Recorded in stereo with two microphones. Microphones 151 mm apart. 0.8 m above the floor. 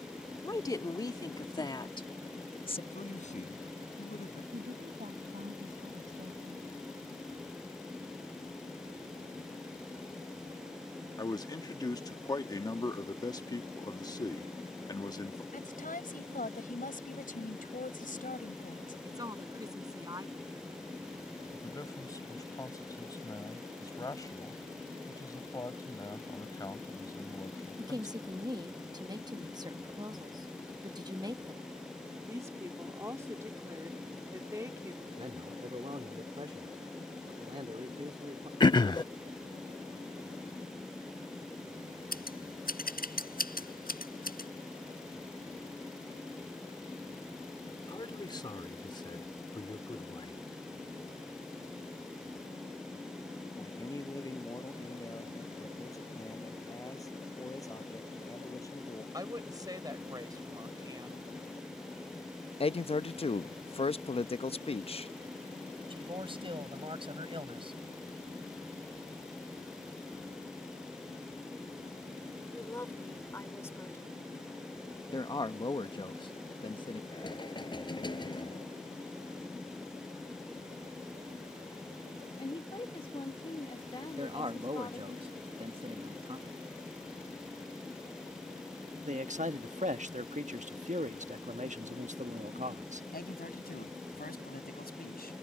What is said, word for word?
Why didn't we think of that? Surprising. I was introduced to quite a number of the best people of the city, and was in. At times he thought that he must be returning towards his starting point. It's all the prisons that I think. The difference which constitutes man is rational, which is applied to man on account of his intellectual. You came seeking me to make to me certain proposals. But did you make them? These people also declared that they could. I know, overwhelming with pleasure. Commander refused to reply. Sorry, he said, for your good wife. Any living mortal in America that looks at man as for his object of abolition rule. I wouldn't say that phrase, Markian. eighteen thirty-two, first political speech. She bore still the marks of her illness. You love me, I whispered. There are lower jokes than sitting. There are lower jokes than sitting in the front. They excited afresh their preachers to furious declamations against the royal cause. eighteen thirty-two, first political speech.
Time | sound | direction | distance
0.4 | a woman speaking | 25° left (ahead or behind) | ?
2.9 | a man speaking | 50° left (ahead or behind) | ?
4.5 | a woman speaking | 60° right (ahead or behind) | ?
11.2 | a man speaking | 25° left (ahead or behind) | ?
15.5 | a woman speaking | 65° left (ahead or behind) | ?
19.1 | a woman speaking | 25° right (ahead or behind) | ?
21.5 | a man speaking | 25° left (ahead or behind) | ?
27.8 | a woman speaking | 25° right (ahead or behind) | ?
32.3 | a woman speaking | 20° right (ahead or behind) | ?
35.2 | a man speaking | 40° right (ahead or behind) | ?
38.6 | throat clearing | 30° left (ahead or behind) | ?
42.1 | scissors | 75° left (ahead or behind) | ?
47.9 | a man speaking | 30° left (ahead or behind) | ?
53.5 | a man speaking | 20° left (ahead or behind) | ?
59.1 | a woman speaking | 25° right (ahead or behind) | ?
62.6 | a man speaking | 40° left (ahead or behind) | ?
65.9 | a man speaking | 35° right (ahead or behind) | ?
72.5 | a woman speaking | 15° left (ahead or behind) | ?
75.1 | a man speaking | 30° left (ahead or behind) | ?
77.1 | knocking | 30° left (ahead or behind) | ?
82.4 | a woman speaking | 30° left (ahead or behind) | ?
84.2 | a man speaking | 40° right (ahead or behind) | ?
89.0 | a man speaking | 55° right (ahead or behind) | ?
93.1 | a man speaking | 85° left | ?